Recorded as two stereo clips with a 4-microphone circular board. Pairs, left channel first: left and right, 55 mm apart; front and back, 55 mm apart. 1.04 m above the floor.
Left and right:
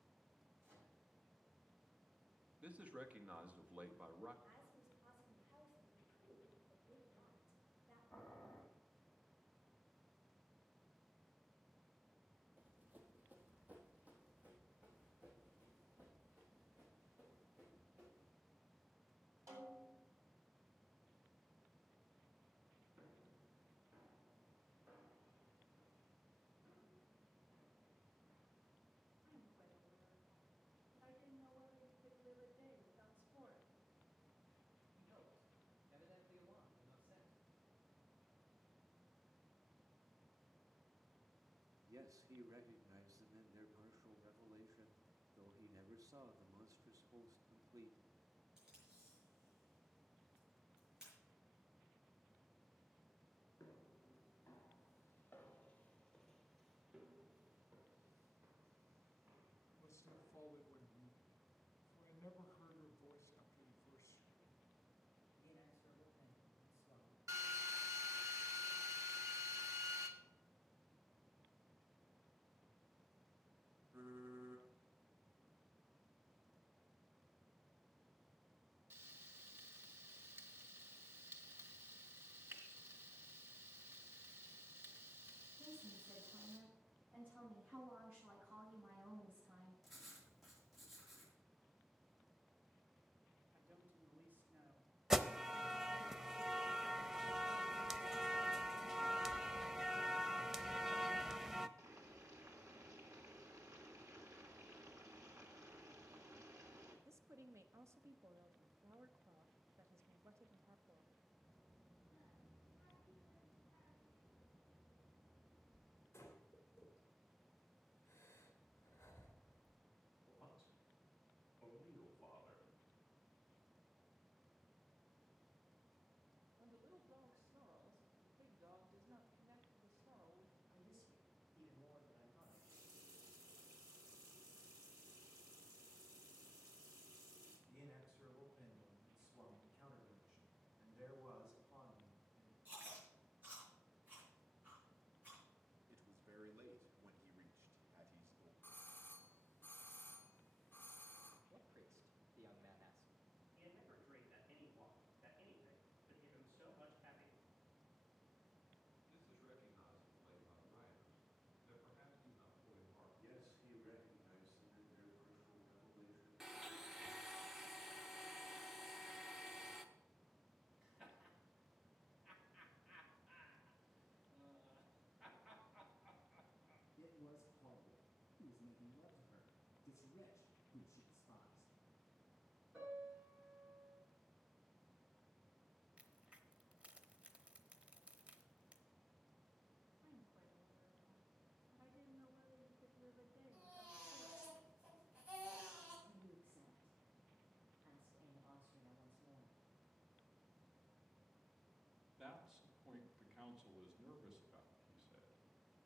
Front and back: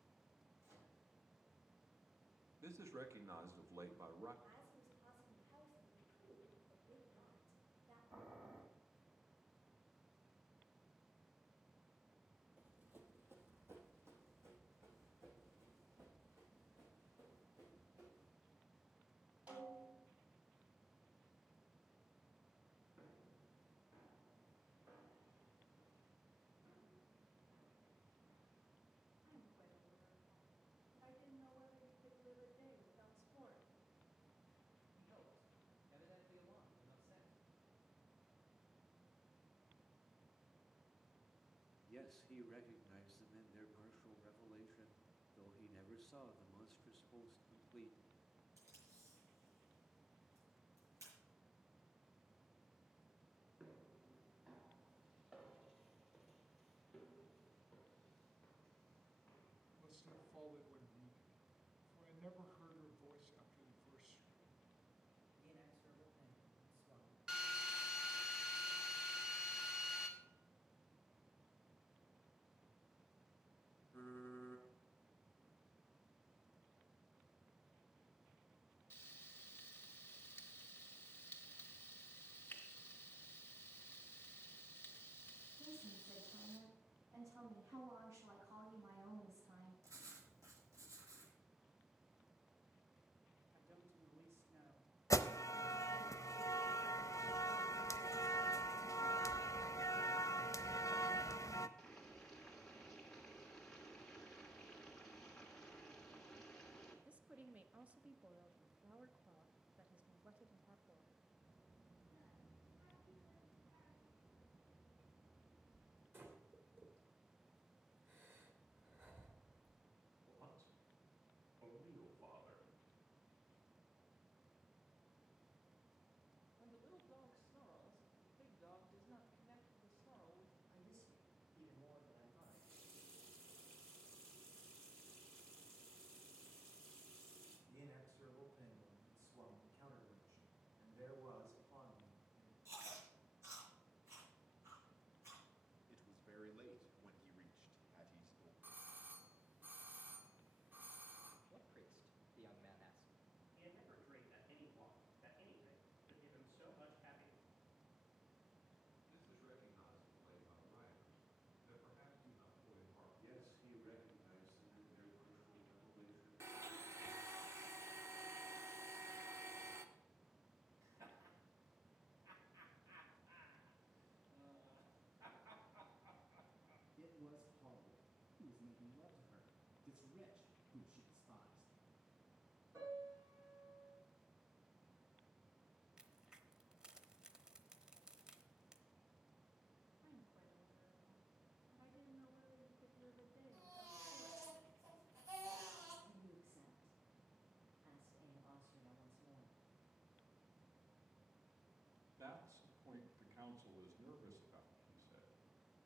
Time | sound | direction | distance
0.6 | a microwave | 140° right | 6 m
2.6 | a man speaking | 155° right | 1.1 m
4.4 | a woman speaking | 170° right | 5 m
8.1 | boiling | 170° left | 2.5 m
12.6 | running footsteps | 135° right | 1.5 m
19.5 | a snare drum | 115° right | 4 m
23.0 | footsteps | 130° right | 4 m
29.2 | a woman speaking | 145° right | 3.5 m
35.0 | a man speaking | 145° right | 2 m
41.9 | a man speaking | 85° right | 1.0 m
48.6 | tape being pulled | 165° right | 6 m
53.6 | footsteps | 110° left | 2 m
59.8 | a man speaking | 105° left | 1.5 m
65.4 | a man speaking | 130° left | 2.5 m
67.3 | a drill | 105° right | 1.4 m
73.9 | typing on a keyboard | 45° right | 2 m
78.9 | frying | 55° right | 2 m
85.6 | a woman speaking | 150° right | 6 m
89.8 | writing | straight behind | 2.5 m
93.5 | a man speaking | 145° right | 2.5 m
95.1 | an alarm | 5° right | 0.6 m
101.8 | boiling | 80° right | 2.5 m
107.0 | a woman speaking | 115° right | 0.8 m
111.4 | a child speaking | 160° left | 5 m
116.1 | breathing | 135° left | 2.5 m
120.3 | a man speaking | straight behind | 6 m
126.6 | a woman speaking | 85° right | 1.6 m
130.7 | a man speaking | 175° left | 5.5 m
132.4 | a running tap | 75° right | 2.5 m
137.7 | a man speaking | 170° right | 5 m
142.7 | chewing | 145° right | 6.5 m
145.9 | a man speaking | 105° right | 1.4 m
148.6 | a doorbell | 135° left | 1.0 m
151.5 | a man speaking | 115° right | 1.9 m
153.6 | a man speaking | 135° right | 6 m
159.1 | a man speaking | 170° left | 6 m
163.2 | a man speaking | 175° right | 7.5 m
166.4 | a blender | 170° right | 1.0 m
170.8 | laughter | 165° right | 2.5 m
177.0 | a man speaking | 110° left | 1.9 m
182.7 | a piano | 155° right | 7 m
186.0 | a crack | 120° right | 0.9 m
190.0 | a woman speaking | 140° right | 2 m
193.5 | a baby crying | 160° right | 5.5 m
196.1 | a woman speaking | 140° right | 1.8 m
202.2 | a man speaking | 170° right | 2 m